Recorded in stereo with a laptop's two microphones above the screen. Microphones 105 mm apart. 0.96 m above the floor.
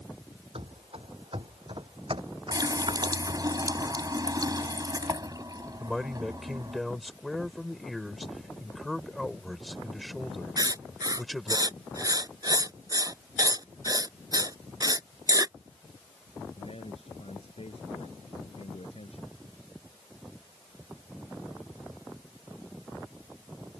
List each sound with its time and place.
0.6 s running footsteps: 65° right (ahead or behind); by 3.5 s 50° right (ahead or behind)
2.5 s a running tap: 40° right (ahead or behind)
5.8 s a man speaking: centre (ahead or behind)
10.6 s writing: 35° right (ahead or behind)
16.6 s a man speaking: 75° left (ahead or behind)